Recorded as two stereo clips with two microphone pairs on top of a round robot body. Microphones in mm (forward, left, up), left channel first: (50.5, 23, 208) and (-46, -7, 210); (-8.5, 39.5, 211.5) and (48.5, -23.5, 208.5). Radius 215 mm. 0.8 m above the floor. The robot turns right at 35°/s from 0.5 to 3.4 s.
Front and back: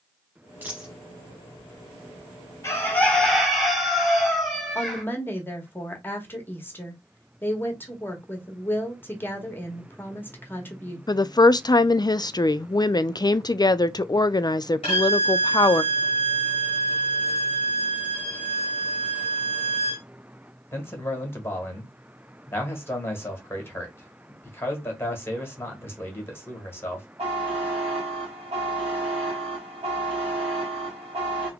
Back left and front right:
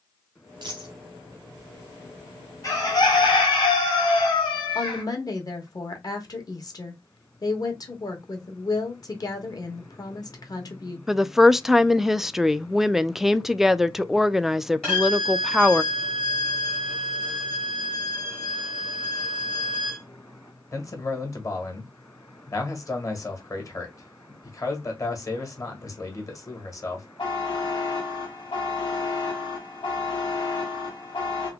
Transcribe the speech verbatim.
On the Monday, therefore, after Easter, they went to work with a will to gather in the promised contribution. For the first time in history, women came together to organize their political power. Then said Merlin to Balin, Thou hast done thyself great hurt, because that thou savest not this lady that slew herself.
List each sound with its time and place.
0.6 s a dropped coin: 90° right, 0.7 m; by 0.9 s 75° right, 0.7 m
2.6 s a bird: 80° left, 1.6 m; by 5.0 s 110° left, 1.6 m
4.8 s a woman speaking: 85° left, 1.2 m
11.1 s a woman speaking: 30° left, 0.5 m
14.8 s a violin: 50° left, 0.8 m
20.7 s a man speaking: 80° left, 1.6 m
27.2 s a buzzer: 165° left, 0.7 m